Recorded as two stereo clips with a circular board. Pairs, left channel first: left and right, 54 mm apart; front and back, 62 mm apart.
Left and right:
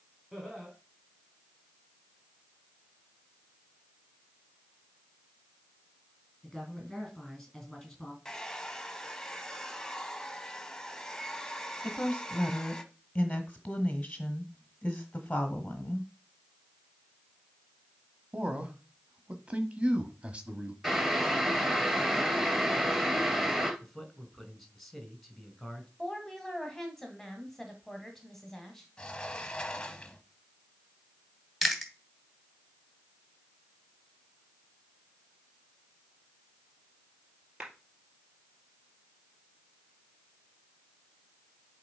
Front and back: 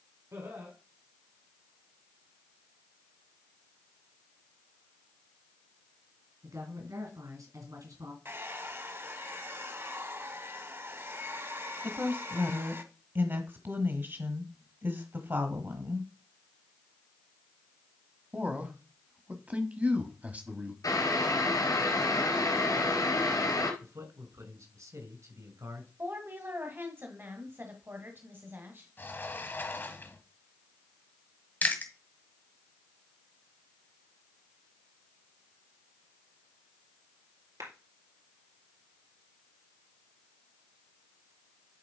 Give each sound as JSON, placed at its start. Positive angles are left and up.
{"t": 0.3, "sound": "laughter", "azimuth_deg": 180, "distance_m": 1.8}
{"t": 6.4, "sound": "a woman speaking", "azimuth_deg": 175, "distance_m": 3.5}
{"t": 8.2, "sound": "a hair dryer", "azimuth_deg": 165, "distance_m": 1.0}
{"t": 11.8, "sound": "a woman speaking", "azimuth_deg": 155, "distance_m": 1.3}
{"t": 18.3, "sound": "a man speaking", "azimuth_deg": -140, "distance_m": 1.4}
{"t": 20.8, "sound": "boiling", "azimuth_deg": -5, "distance_m": 2.0}
{"t": 23.8, "sound": "a man speaking", "azimuth_deg": 180, "distance_m": 2.5}
{"t": 26.0, "sound": "a woman speaking", "azimuth_deg": 170, "distance_m": 1.7}
{"t": 29.0, "sound": "a sliding door", "azimuth_deg": 30, "distance_m": 1.2}
{"t": 31.6, "sound": "chewing", "azimuth_deg": 0, "distance_m": 1.7}
{"t": 37.6, "sound": "a clap", "azimuth_deg": -165, "distance_m": 3.5}